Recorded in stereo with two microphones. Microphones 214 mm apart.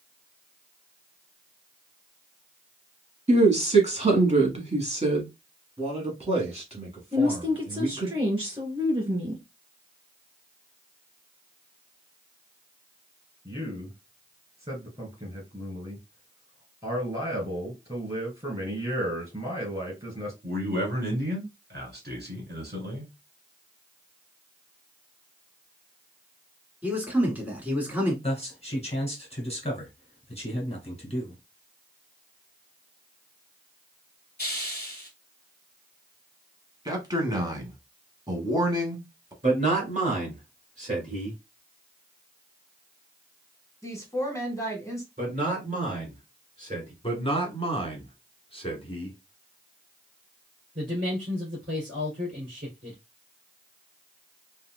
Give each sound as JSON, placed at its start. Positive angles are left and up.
{"t": 3.3, "sound": "a woman speaking", "side_deg": -30, "distance_m": 1.1}
{"t": 5.8, "sound": "a man speaking", "side_deg": -30, "distance_m": 1.2}
{"t": 7.1, "sound": "a woman speaking", "side_deg": -20, "distance_m": 2.5}
{"t": 13.4, "sound": "a man speaking", "side_deg": -25, "distance_m": 2.5}
{"t": 20.4, "sound": "a man speaking", "side_deg": -50, "distance_m": 1.9}
{"t": 26.8, "sound": "a man speaking", "side_deg": -5, "distance_m": 1.5}
{"t": 28.2, "sound": "a man speaking", "side_deg": 30, "distance_m": 1.7}
{"t": 34.4, "sound": "a hiss", "side_deg": 50, "distance_m": 1.3}
{"t": 36.9, "sound": "a man speaking", "side_deg": -20, "distance_m": 1.0}
{"t": 39.4, "sound": "a man speaking", "side_deg": -35, "distance_m": 2.0}
{"t": 43.8, "sound": "a woman speaking", "side_deg": 15, "distance_m": 1.2}
{"t": 45.2, "sound": "a man speaking", "side_deg": -40, "distance_m": 2.5}
{"t": 47.0, "sound": "a man speaking", "side_deg": 25, "distance_m": 1.3}
{"t": 50.8, "sound": "a man speaking", "side_deg": -50, "distance_m": 2.5}